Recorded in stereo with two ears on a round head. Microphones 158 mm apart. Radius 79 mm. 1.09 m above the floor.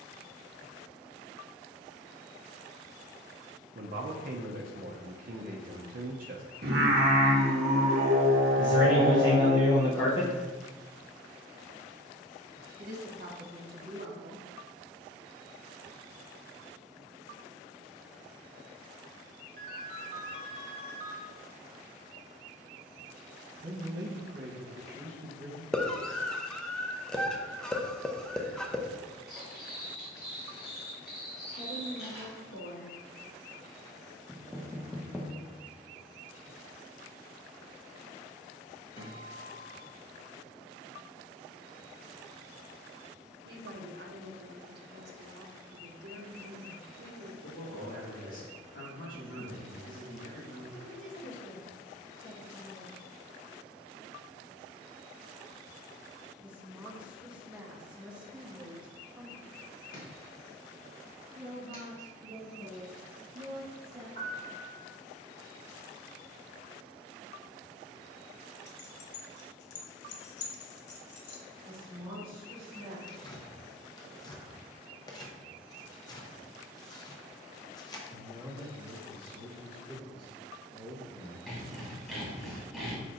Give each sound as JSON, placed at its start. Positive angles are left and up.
{"t": 3.8, "sound": "a man speaking", "side_deg": -50, "distance_m": 0.5}
{"t": 6.6, "sound": "singing", "side_deg": -55, "distance_m": 0.8}
{"t": 8.6, "sound": "a man speaking", "side_deg": 25, "distance_m": 0.7}
{"t": 12.8, "sound": "a woman speaking", "side_deg": -50, "distance_m": 1.2}
{"t": 19.6, "sound": "a ringtone", "side_deg": -45, "distance_m": 0.7}
{"t": 23.6, "sound": "a man speaking", "side_deg": -60, "distance_m": 1.1}
{"t": 25.7, "sound": "a scream", "side_deg": 5, "distance_m": 0.5}
{"t": 29.3, "sound": "cutlery clinking", "side_deg": -5, "distance_m": 2.0}
{"t": 31.5, "sound": "a woman speaking", "side_deg": 75, "distance_m": 1.6}
{"t": 34.3, "sound": "knocking", "side_deg": 0, "distance_m": 0.5}
{"t": 39.0, "sound": "a guitar", "side_deg": 35, "distance_m": 1.4}
{"t": 43.5, "sound": "a woman speaking", "side_deg": -60, "distance_m": 0.7}
{"t": 47.4, "sound": "a man speaking", "side_deg": 45, "distance_m": 1.6}
{"t": 50.7, "sound": "a woman speaking", "side_deg": 45, "distance_m": 0.9}
{"t": 56.4, "sound": "a woman speaking", "side_deg": -5, "distance_m": 0.8}
{"t": 59.9, "sound": "chopping", "side_deg": 50, "distance_m": 1.5}
{"t": 61.4, "sound": "a woman speaking", "side_deg": -40, "distance_m": 1.8}
{"t": 64.2, "sound": "a piano", "side_deg": 30, "distance_m": 1.9}
{"t": 68.7, "sound": "keys jangling", "side_deg": 65, "distance_m": 0.7}
{"t": 71.7, "sound": "a woman speaking", "side_deg": -25, "distance_m": 1.9}
{"t": 73.1, "sound": "tearing paper", "side_deg": 25, "distance_m": 0.6}
{"t": 78.1, "sound": "a man speaking", "side_deg": 15, "distance_m": 1.1}
{"t": 81.5, "sound": "sawing", "side_deg": 0, "distance_m": 1.4}